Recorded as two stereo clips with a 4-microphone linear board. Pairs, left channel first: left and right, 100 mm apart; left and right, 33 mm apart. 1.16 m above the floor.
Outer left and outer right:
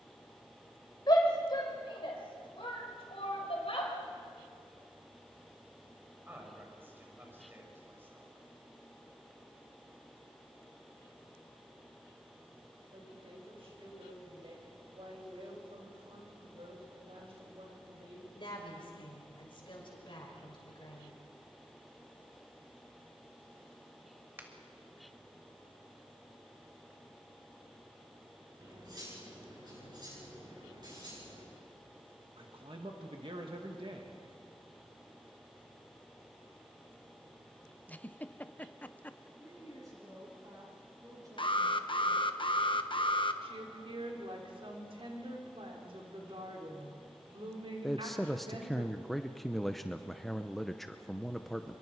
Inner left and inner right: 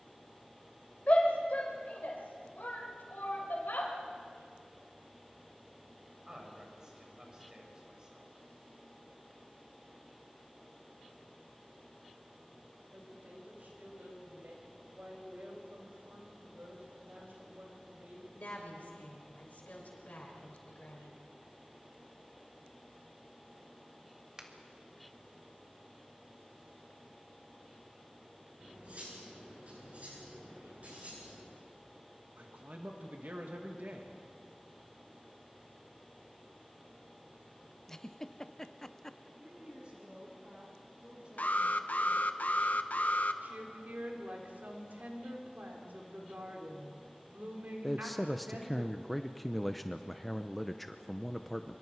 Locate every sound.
1.1 s a shout: 45° left (ahead or behind), 4 m; by 3.9 s 85° left, 4.5 m
6.3 s a man speaking: 25° right (ahead or behind), 5.5 m
12.9 s a woman speaking: 75° right (ahead or behind), 6.5 m
18.4 s a woman speaking: 60° left (ahead or behind), 6 m
24.4 s a finger snap: 20° right (ahead or behind), 2 m
28.6 s cutlery clinking: 50° right (ahead or behind), 9.5 m
32.4 s a man speaking: 65° right (ahead or behind), 1.5 m
37.9 s a giggle: 15° left (ahead or behind), 0.5 m
39.4 s a woman speaking: 35° right (ahead or behind), 9.5 m
41.4 s an alarm: 60° left (ahead or behind), 0.9 m
43.4 s a woman speaking: 75° right (ahead or behind), 3.5 m
47.8 s a man speaking: centre (ahead or behind), 0.7 m